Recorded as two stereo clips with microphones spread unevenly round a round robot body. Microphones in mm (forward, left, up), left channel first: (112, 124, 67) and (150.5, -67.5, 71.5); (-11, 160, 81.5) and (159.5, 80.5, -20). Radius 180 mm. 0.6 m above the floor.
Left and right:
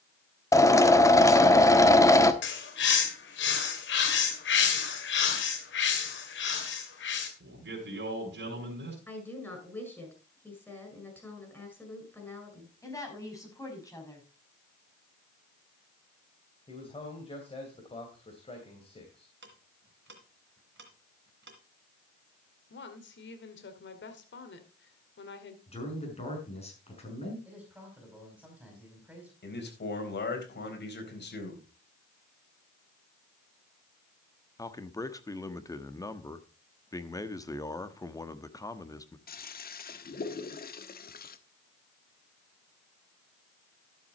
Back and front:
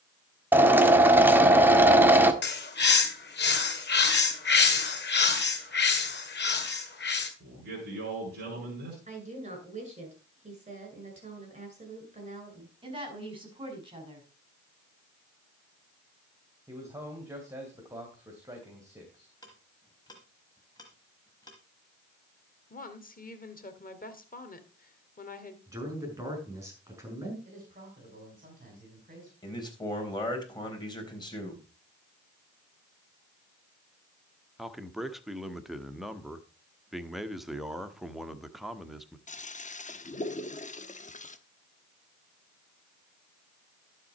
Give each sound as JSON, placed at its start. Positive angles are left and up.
{"t": 0.5, "sound": "a drill", "azimuth_deg": 30, "distance_m": 1.3}
{"t": 2.4, "sound": "a bird", "azimuth_deg": 120, "distance_m": 2.0}
{"t": 7.4, "sound": "a man speaking", "azimuth_deg": -55, "distance_m": 4.0}
{"t": 9.1, "sound": "a woman speaking", "azimuth_deg": 25, "distance_m": 7.0}
{"t": 12.8, "sound": "a woman speaking", "azimuth_deg": 30, "distance_m": 5.5}
{"t": 16.7, "sound": "a man speaking", "azimuth_deg": 45, "distance_m": 3.0}
{"t": 19.4, "sound": "ticking", "azimuth_deg": -135, "distance_m": 0.8}
{"t": 22.7, "sound": "a woman speaking", "azimuth_deg": 105, "distance_m": 2.0}
{"t": 25.7, "sound": "a man speaking", "azimuth_deg": 45, "distance_m": 6.0}
{"t": 27.4, "sound": "a man speaking", "azimuth_deg": 5, "distance_m": 5.5}
{"t": 29.4, "sound": "a man speaking", "azimuth_deg": 80, "distance_m": 4.0}
{"t": 34.6, "sound": "a man speaking", "azimuth_deg": 35, "distance_m": 1.2}
{"t": 39.3, "sound": "a toilet flushing", "azimuth_deg": 90, "distance_m": 1.0}